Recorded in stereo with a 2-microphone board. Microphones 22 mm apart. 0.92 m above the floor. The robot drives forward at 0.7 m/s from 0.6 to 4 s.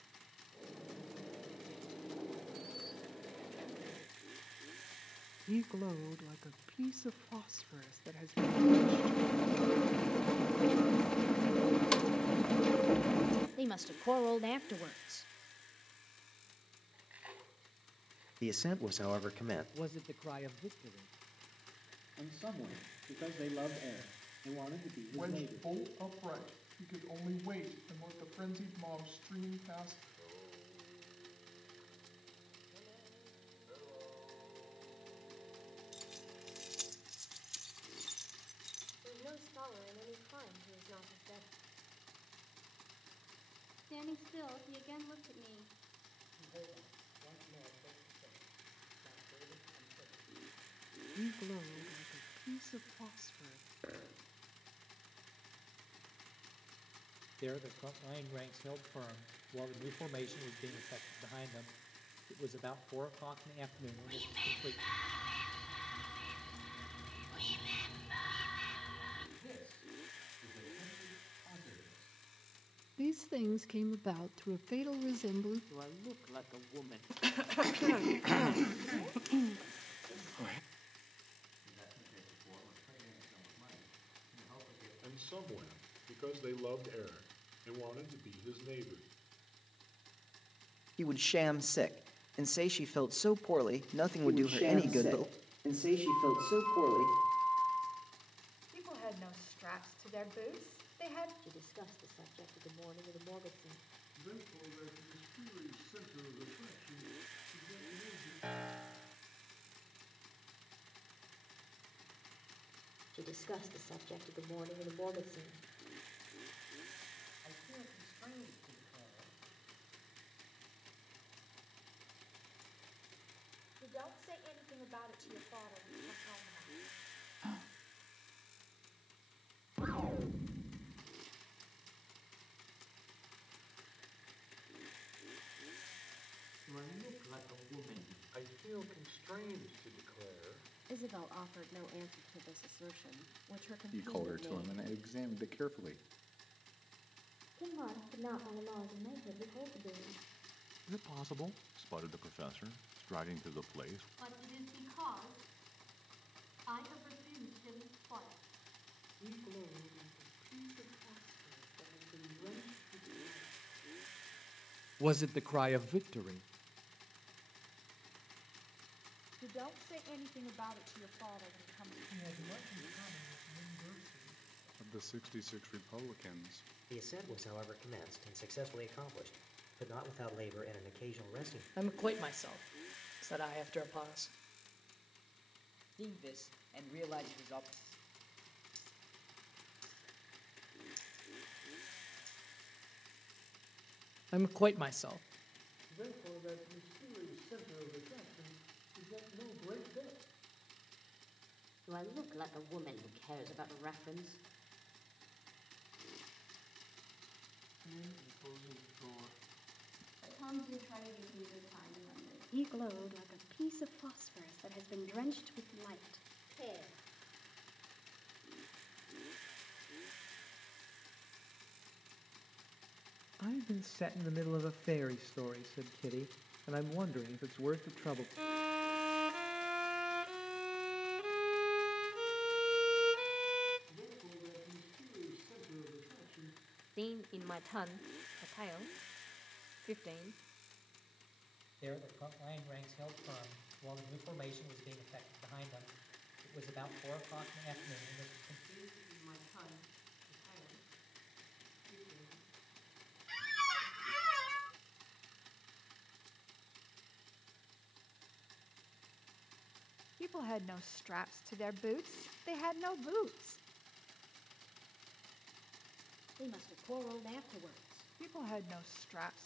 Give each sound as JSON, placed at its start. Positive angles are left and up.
{"t": 5.5, "sound": "a woman speaking", "side_deg": -60, "distance_m": 0.8}
{"t": 8.4, "sound": "dishes clattering", "side_deg": 35, "distance_m": 0.8}
{"t": 13.6, "sound": "a woman speaking", "side_deg": 0, "distance_m": 0.8}
{"t": 16.9, "sound": "cutlery clinking", "side_deg": -85, "distance_m": 4.5}
{"t": 18.4, "sound": "a man speaking", "side_deg": -25, "distance_m": 1.0}
{"t": 19.7, "sound": "a man speaking", "side_deg": 50, "distance_m": 0.6}
{"t": 22.2, "sound": "a man speaking", "side_deg": -70, "distance_m": 2.0}
{"t": 25.1, "sound": "a woman speaking", "side_deg": -60, "distance_m": 5.5}
{"t": 30.1, "sound": "singing", "side_deg": -65, "distance_m": 3.5}
{"t": 35.9, "sound": "keys jangling", "side_deg": -20, "distance_m": 1.8}
{"t": 39.0, "sound": "a woman speaking", "side_deg": -55, "distance_m": 3.0}
{"t": 43.9, "sound": "a woman speaking", "side_deg": 70, "distance_m": 2.0}
{"t": 46.4, "sound": "a man speaking", "side_deg": -65, "distance_m": 5.0}
{"t": 51.1, "sound": "a woman speaking", "side_deg": 30, "distance_m": 1.2}
{"t": 53.8, "sound": "a dropped coin", "side_deg": -80, "distance_m": 3.5}
{"t": 57.4, "sound": "a man speaking", "side_deg": 15, "distance_m": 1.1}
{"t": 63.7, "sound": "whispering", "side_deg": 25, "distance_m": 3.0}
{"t": 69.4, "sound": "a man speaking", "side_deg": 85, "distance_m": 4.5}
{"t": 73.0, "sound": "a woman speaking", "side_deg": -30, "distance_m": 0.5}
{"t": 75.7, "sound": "a woman speaking", "side_deg": 10, "distance_m": 1.2}
{"t": 77.1, "sound": "throat clearing", "side_deg": -10, "distance_m": 0.5}
{"t": 81.7, "sound": "a man speaking", "side_deg": -35, "distance_m": 7.5}
{"t": 85.0, "sound": "a man speaking", "side_deg": -85, "distance_m": 2.5}
{"t": 91.0, "sound": "a man speaking", "side_deg": 10, "distance_m": 0.7}
{"t": 94.2, "sound": "a man speaking", "side_deg": -70, "distance_m": 2.5}
{"t": 96.1, "sound": "a flute", "side_deg": 65, "distance_m": 2.5}
{"t": 98.7, "sound": "a woman speaking", "side_deg": 60, "distance_m": 3.5}
{"t": 101.4, "sound": "a woman speaking", "side_deg": 65, "distance_m": 2.5}
{"t": 104.2, "sound": "a man speaking", "side_deg": -20, "distance_m": 8.0}
{"t": 108.4, "sound": "a piano", "side_deg": -45, "distance_m": 0.7}
{"t": 113.1, "sound": "a woman speaking", "side_deg": 40, "distance_m": 3.0}
{"t": 117.4, "sound": "a man speaking", "side_deg": -25, "distance_m": 5.5}
{"t": 123.8, "sound": "a woman speaking", "side_deg": -15, "distance_m": 3.5}
{"t": 127.4, "sound": "a gasp", "side_deg": -65, "distance_m": 1.6}
{"t": 129.8, "sound": "an explosion", "side_deg": -70, "distance_m": 1.2}
{"t": 136.7, "sound": "a woman speaking", "side_deg": -45, "distance_m": 7.0}
{"t": 138.3, "sound": "a man speaking", "side_deg": -80, "distance_m": 3.0}
{"t": 140.9, "sound": "a woman speaking", "side_deg": -65, "distance_m": 1.5}
{"t": 143.9, "sound": "a man speaking", "side_deg": 10, "distance_m": 1.0}
{"t": 147.6, "sound": "a woman speaking", "side_deg": -75, "distance_m": 3.0}
{"t": 150.9, "sound": "a man speaking", "side_deg": -25, "distance_m": 0.7}
{"t": 154.2, "sound": "a woman speaking", "side_deg": -80, "distance_m": 6.5}
{"t": 159.2, "sound": "a woman speaking", "side_deg": 80, "distance_m": 3.5}
{"t": 165.0, "sound": "a man speaking", "side_deg": -30, "distance_m": 0.5}
{"t": 169.4, "sound": "a woman speaking", "side_deg": 5, "distance_m": 2.0}
{"t": 172.1, "sound": "a woman speaking", "side_deg": -50, "distance_m": 4.0}
{"t": 174.8, "sound": "a man speaking", "side_deg": -20, "distance_m": 0.9}
{"t": 176.9, "sound": "a man speaking", "side_deg": 35, "distance_m": 2.5}
{"t": 181.8, "sound": "a man speaking", "side_deg": 10, "distance_m": 1.2}
{"t": 186.0, "sound": "a man speaking", "side_deg": 20, "distance_m": 1.5}
{"t": 187.7, "sound": "a dropped coin", "side_deg": 45, "distance_m": 5.0}
{"t": 194.3, "sound": "a man speaking", "side_deg": 5, "distance_m": 0.6}
{"t": 195.9, "sound": "a man speaking", "side_deg": 20, "distance_m": 4.5}
{"t": 201.9, "sound": "a woman speaking", "side_deg": -65, "distance_m": 3.0}
{"t": 207.8, "sound": "a drawer", "side_deg": 75, "distance_m": 2.0}
{"t": 210.2, "sound": "a woman speaking", "side_deg": 35, "distance_m": 8.0}
{"t": 212.5, "sound": "a woman speaking", "side_deg": 55, "distance_m": 2.0}
{"t": 216.5, "sound": "a woman speaking", "side_deg": 10, "distance_m": 3.0}
{"t": 223.4, "sound": "a man speaking", "side_deg": 20, "distance_m": 0.7}
{"t": 228.4, "sound": "a violin", "side_deg": -35, "distance_m": 0.5}
{"t": 233.9, "sound": "a man speaking", "side_deg": -85, "distance_m": 7.5}
{"t": 237.0, "sound": "a woman speaking", "side_deg": -20, "distance_m": 1.2}
{"t": 241.8, "sound": "a man speaking", "side_deg": 45, "distance_m": 6.0}
{"t": 248.7, "sound": "a woman speaking", "side_deg": 40, "distance_m": 8.5}
{"t": 253.3, "sound": "a squeak", "side_deg": 5, "distance_m": 0.7}
{"t": 260.2, "sound": "a woman speaking", "side_deg": 45, "distance_m": 0.6}
{"t": 266.4, "sound": "a woman speaking", "side_deg": -55, "distance_m": 2.0}
{"t": 268.2, "sound": "a woman speaking", "side_deg": 40, "distance_m": 1.0}